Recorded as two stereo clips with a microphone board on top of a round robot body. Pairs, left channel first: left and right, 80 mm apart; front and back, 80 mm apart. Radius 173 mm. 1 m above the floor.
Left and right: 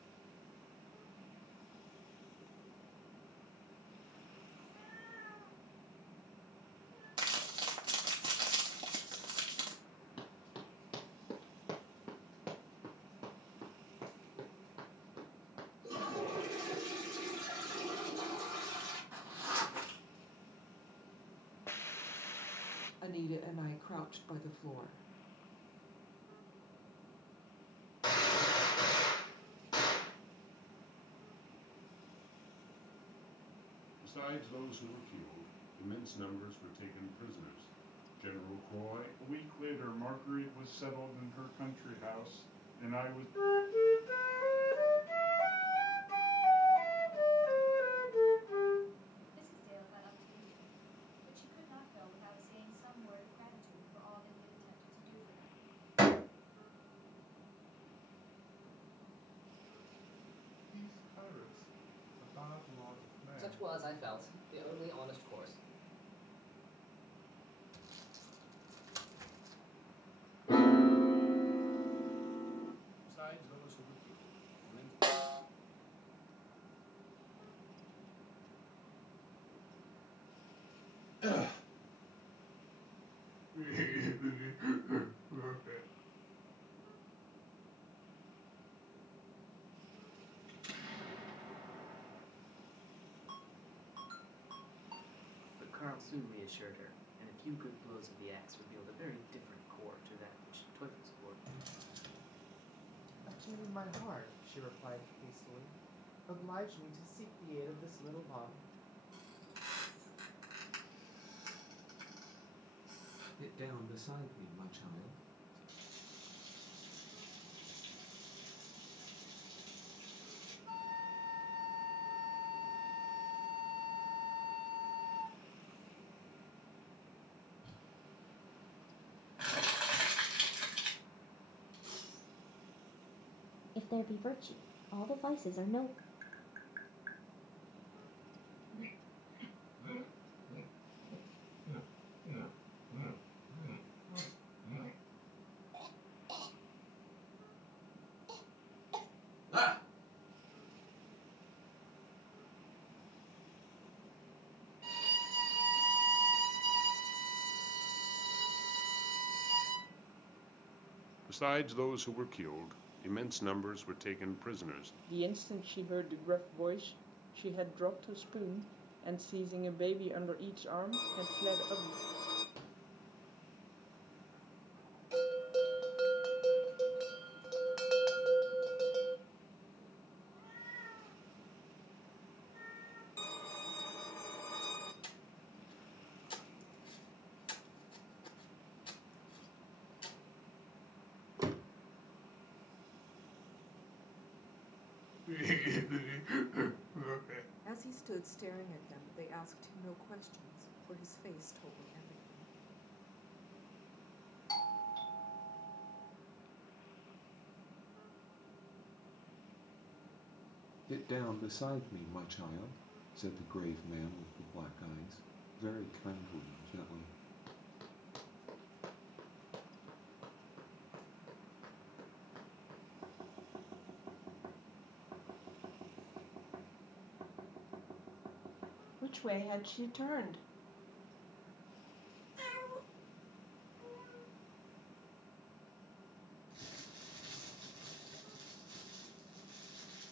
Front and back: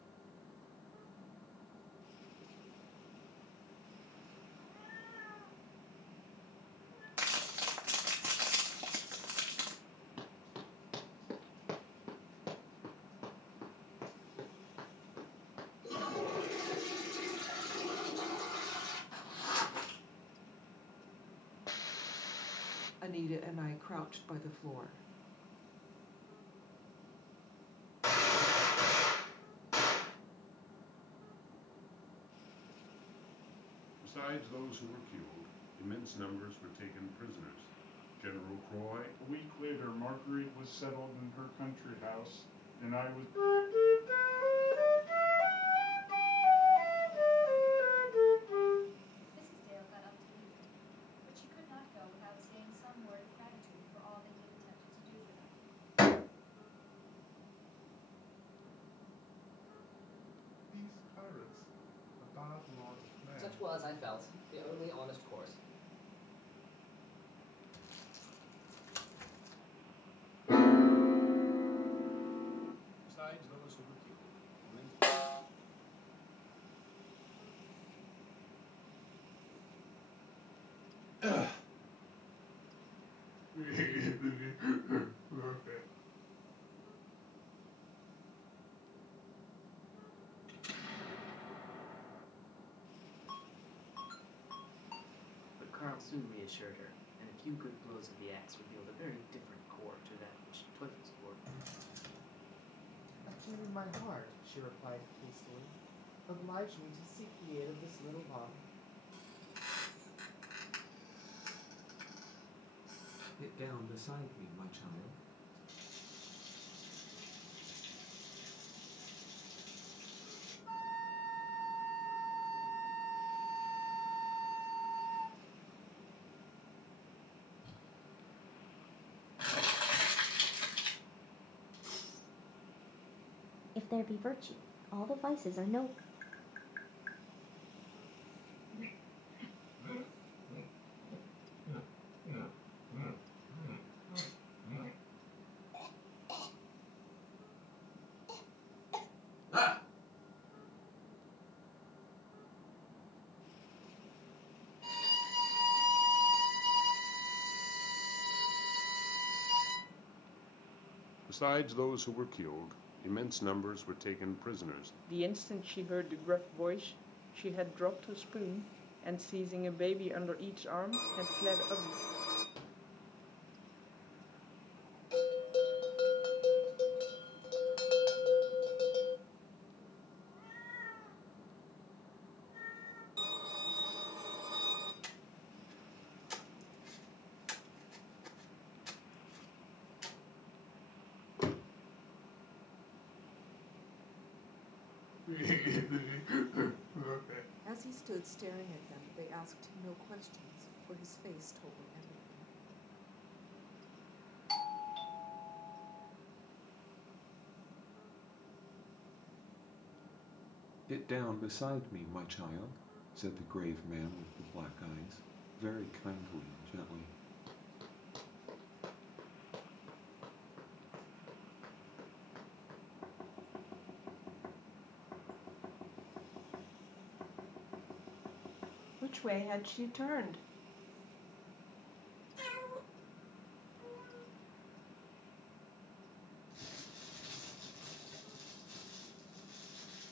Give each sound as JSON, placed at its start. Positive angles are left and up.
{"t": 4.6, "sound": "a cat meowing", "azimuth_deg": -45, "distance_m": 2.5}
{"t": 7.2, "sound": "crumpling", "azimuth_deg": -115, "distance_m": 0.5}
{"t": 10.2, "sound": "running footsteps", "azimuth_deg": 105, "distance_m": 1.6}
{"t": 15.8, "sound": "a toilet flushing", "azimuth_deg": -40, "distance_m": 3.5}
{"t": 19.1, "sound": "a zipper", "azimuth_deg": -25, "distance_m": 3.0}
{"t": 21.7, "sound": "a hiss", "azimuth_deg": 35, "distance_m": 0.6}
{"t": 23.0, "sound": "a woman speaking", "azimuth_deg": 75, "distance_m": 1.5}
{"t": 28.0, "sound": "a gunshot", "azimuth_deg": 55, "distance_m": 2.0}
{"t": 34.0, "sound": "a man speaking", "azimuth_deg": 70, "distance_m": 2.5}
{"t": 39.2, "sound": "a man speaking", "azimuth_deg": -20, "distance_m": 3.0}
{"t": 43.4, "sound": "a flute", "azimuth_deg": 30, "distance_m": 1.9}
{"t": 49.3, "sound": "a woman speaking", "azimuth_deg": -30, "distance_m": 5.5}
{"t": 56.0, "sound": "a door slam", "azimuth_deg": -40, "distance_m": 5.5}
{"t": 60.7, "sound": "a man speaking", "azimuth_deg": -60, "distance_m": 3.5}
{"t": 63.4, "sound": "a man speaking", "azimuth_deg": -40, "distance_m": 5.5}
{"t": 67.7, "sound": "sawing", "azimuth_deg": -50, "distance_m": 1.3}
{"t": 70.5, "sound": "a piano", "azimuth_deg": 50, "distance_m": 0.5}
{"t": 73.1, "sound": "a man speaking", "azimuth_deg": 30, "distance_m": 2.0}
{"t": 75.0, "sound": "a snare drum", "azimuth_deg": -70, "distance_m": 1.2}
{"t": 81.2, "sound": "a gasp", "azimuth_deg": 90, "distance_m": 1.2}
{"t": 83.5, "sound": "laughter", "azimuth_deg": -25, "distance_m": 2.5}
{"t": 90.5, "sound": "an explosion", "azimuth_deg": -50, "distance_m": 4.5}
{"t": 93.3, "sound": "a ringtone", "azimuth_deg": -60, "distance_m": 3.0}
{"t": 95.6, "sound": "a man speaking", "azimuth_deg": -35, "distance_m": 2.0}
{"t": 101.5, "sound": "a drawer", "azimuth_deg": -120, "distance_m": 0.9}
{"t": 103.3, "sound": "a man speaking", "azimuth_deg": 15, "distance_m": 1.0}
{"t": 109.1, "sound": "a squeak", "azimuth_deg": -45, "distance_m": 3.5}
{"t": 113.4, "sound": "a man speaking", "azimuth_deg": -55, "distance_m": 4.5}
{"t": 115.7, "sound": "a running tap", "azimuth_deg": -45, "distance_m": 3.0}
{"t": 120.7, "sound": "a flute", "azimuth_deg": -60, "distance_m": 3.5}
{"t": 127.6, "sound": "crumpling", "azimuth_deg": -15, "distance_m": 3.5}
{"t": 131.7, "sound": "a dropped coin", "azimuth_deg": -60, "distance_m": 3.5}
{"t": 133.8, "sound": "a woman speaking", "azimuth_deg": 85, "distance_m": 0.7}
{"t": 136.0, "sound": "tapping", "azimuth_deg": -50, "distance_m": 1.3}
{"t": 138.7, "sound": "a squeak", "azimuth_deg": -55, "distance_m": 3.5}
{"t": 144.2, "sound": "a rattle", "azimuth_deg": 25, "distance_m": 2.0}
{"t": 145.7, "sound": "a cough", "azimuth_deg": -55, "distance_m": 1.1}
{"t": 149.5, "sound": "a shout", "azimuth_deg": -55, "distance_m": 4.5}
{"t": 154.8, "sound": "a violin", "azimuth_deg": -45, "distance_m": 5.0}
{"t": 161.3, "sound": "a man speaking", "azimuth_deg": 0, "distance_m": 0.6}
{"t": 165.1, "sound": "a woman speaking", "azimuth_deg": -105, "distance_m": 0.7}
{"t": 170.9, "sound": "a violin", "azimuth_deg": 50, "distance_m": 0.8}
{"t": 172.6, "sound": "a rattle", "azimuth_deg": -35, "distance_m": 2.5}
{"t": 175.1, "sound": "a bell", "azimuth_deg": -5, "distance_m": 0.6}
{"t": 180.3, "sound": "a cat meowing", "azimuth_deg": -45, "distance_m": 2.5}
{"t": 183.2, "sound": "a violin", "azimuth_deg": 145, "distance_m": 1.0}
{"t": 185.0, "sound": "breathing", "azimuth_deg": 95, "distance_m": 1.2}
{"t": 191.4, "sound": "a door slam", "azimuth_deg": -45, "distance_m": 0.7}
{"t": 195.3, "sound": "laughter", "azimuth_deg": 0, "distance_m": 1.5}
{"t": 197.7, "sound": "a woman speaking", "azimuth_deg": 140, "distance_m": 1.2}
{"t": 204.5, "sound": "a doorbell", "azimuth_deg": 80, "distance_m": 1.7}
{"t": 210.9, "sound": "a man speaking", "azimuth_deg": 95, "distance_m": 1.1}
{"t": 217.5, "sound": "running footsteps", "azimuth_deg": 160, "distance_m": 1.7}
{"t": 223.0, "sound": "knocking", "azimuth_deg": -60, "distance_m": 1.4}
{"t": 229.0, "sound": "a woman speaking", "azimuth_deg": 55, "distance_m": 1.4}
{"t": 232.4, "sound": "a cat meowing", "azimuth_deg": -25, "distance_m": 5.0}
{"t": 236.5, "sound": "crumpling", "azimuth_deg": -60, "distance_m": 3.0}